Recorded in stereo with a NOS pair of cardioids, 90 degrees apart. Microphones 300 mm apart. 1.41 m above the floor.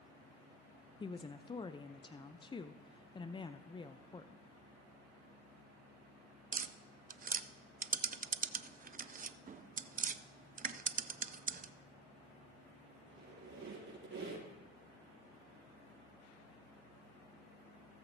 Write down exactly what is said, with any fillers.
He was an authority in the town, too, and a man of real importance.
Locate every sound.
1.0 s a woman speaking: 15° left, 0.5 m
6.5 s tapping: 30° right, 0.5 m
13.1 s a squeak: 40° right, 4.5 m